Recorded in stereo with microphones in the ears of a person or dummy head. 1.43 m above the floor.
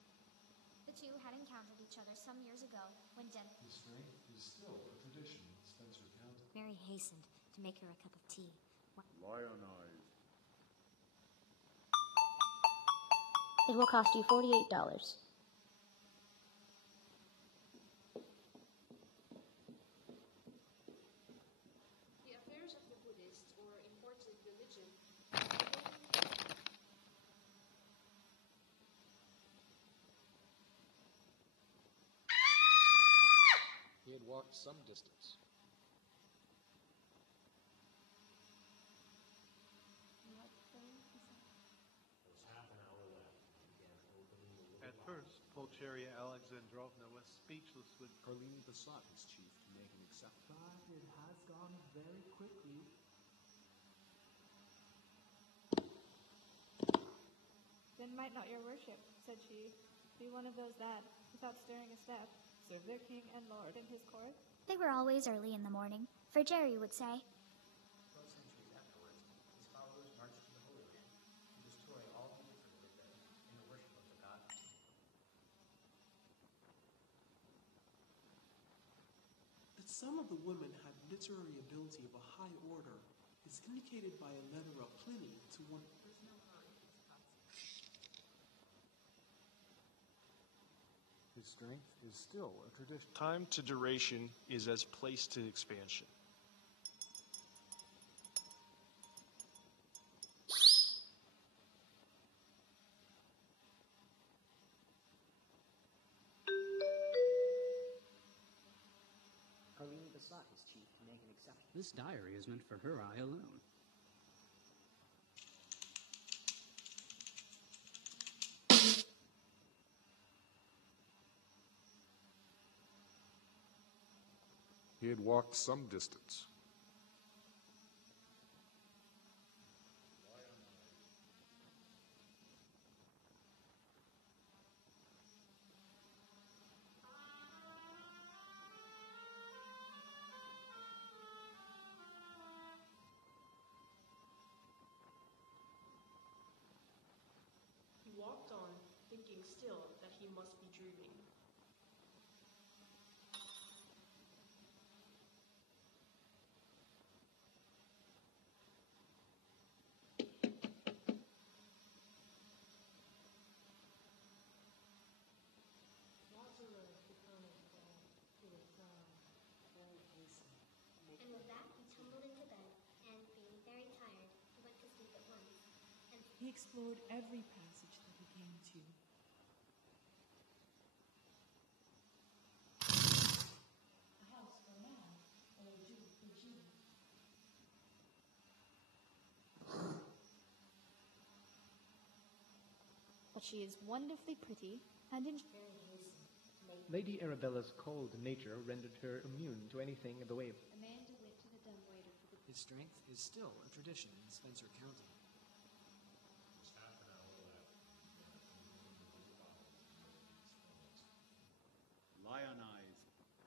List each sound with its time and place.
0.9 s a woman speaking: 80° right, 2.5 m
3.6 s a man speaking: 20° left (ahead or behind), 9.5 m
6.5 s a woman speaking: 75° left (ahead or behind), 1.4 m
9.1 s a man speaking: 10° right (ahead or behind), 2.5 m
11.9 s a ringtone: 55° left (ahead or behind), 0.6 m
13.7 s a woman speaking: 20° left (ahead or behind), 0.8 m
17.7 s running footsteps: 15° left (ahead or behind), 2.0 m; by 23.1 s 55° right (ahead or behind), 8.5 m
22.2 s a woman speaking: 50° left (ahead or behind), 4.5 m
25.3 s crumpling: 55° left (ahead or behind), 0.5 m
32.3 s a scream: 65° left (ahead or behind), 1.3 m
34.0 s a man speaking: 30° right (ahead or behind), 1.6 m
40.2 s a woman speaking: 25° left (ahead or behind), 3 m
42.2 s a man speaking: 50° left (ahead or behind), 5 m
44.8 s a man speaking: 5° left (ahead or behind), 1.5 m
48.2 s a man speaking: 60° left (ahead or behind), 1.1 m
50.5 s a man speaking: 45° right (ahead or behind), 2.5 m
55.7 s tapping: 25° left (ahead or behind), 0.9 m
58.0 s a woman speaking: 20° right (ahead or behind), 1.8 m
64.7 s a woman speaking: 70° right (ahead or behind), 0.5 m
68.1 s a man speaking: 55° left (ahead or behind), 7 m
74.5 s a bicycle bell: 20° left (ahead or behind), 7.5 m
79.8 s a woman speaking: 70° left (ahead or behind), 3 m
85.9 s a woman speaking: 70° left (ahead or behind), 8 m
87.5 s a squeak: 45° right (ahead or behind), 1.1 m
91.3 s a man speaking: 25° left (ahead or behind), 1.0 m
93.2 s a man speaking: 75° left (ahead or behind), 0.7 m
96.8 s a clink: 15° right (ahead or behind), 0.6 m
100.5 s a siren: 25° right (ahead or behind), 4 m
106.5 s a doorbell: 10° left (ahead or behind), 1.6 m
109.8 s a man speaking: 20° right (ahead or behind), 2 m
111.7 s a man speaking: 60° right (ahead or behind), 0.6 m
115.4 s typing on a keyboard: 75° left (ahead or behind), 1.8 m
118.7 s a snare drum: 65° right (ahead or behind), 0.6 m
125.0 s a man speaking: 50° left (ahead or behind), 0.7 m
130.1 s a man speaking: 5° left (ahead or behind), 7 m
137.0 s a trumpet: 10° right (ahead or behind), 4 m
142.9 s a flute: 35° right (ahead or behind), 9.5 m
148.1 s a woman speaking: 65° right (ahead or behind), 5.5 m
153.3 s cutlery clinking: 15° right (ahead or behind), 1.0 m
160.2 s knocking: 70° left (ahead or behind), 0.5 m
166.3 s a woman speaking: 30° left (ahead or behind), 5.5 m
169.7 s a woman speaking: 30° left (ahead or behind), 4.5 m
171.2 s a woman speaking: 40° left (ahead or behind), 6.5 m
176.4 s a woman speaking: 30° right (ahead or behind), 1.8 m
182.8 s a drill: 70° right (ahead or behind), 3 m
184.2 s a woman speaking: 35° left (ahead or behind), 8.5 m
189.6 s writing: 80° right, 8 m
193.3 s a woman speaking: 20° right (ahead or behind), 0.9 m
195.5 s a woman speaking: 15° left (ahead or behind), 6 m
196.9 s a man speaking: 5° left (ahead or behind), 1.5 m
200.7 s a woman speaking: 40° left (ahead or behind), 3 m
202.5 s a man speaking: 80° right, 1.7 m
206.5 s a man speaking: 65° right (ahead or behind), 9.5 m
212.2 s a man speaking: 85° right, 2.5 m